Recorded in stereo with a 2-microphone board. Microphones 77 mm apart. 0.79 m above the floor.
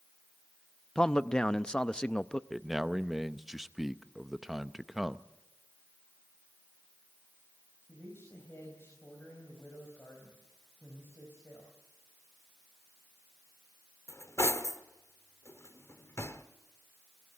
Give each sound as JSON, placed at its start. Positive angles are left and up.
{"t": 0.9, "sound": "a man speaking", "side_deg": 10, "distance_m": 0.5}
{"t": 2.5, "sound": "a man speaking", "side_deg": 0, "distance_m": 0.6}
{"t": 7.9, "sound": "a man speaking", "side_deg": 35, "distance_m": 5.0}
{"t": 14.1, "sound": "cutlery clinking", "side_deg": 40, "distance_m": 1.2}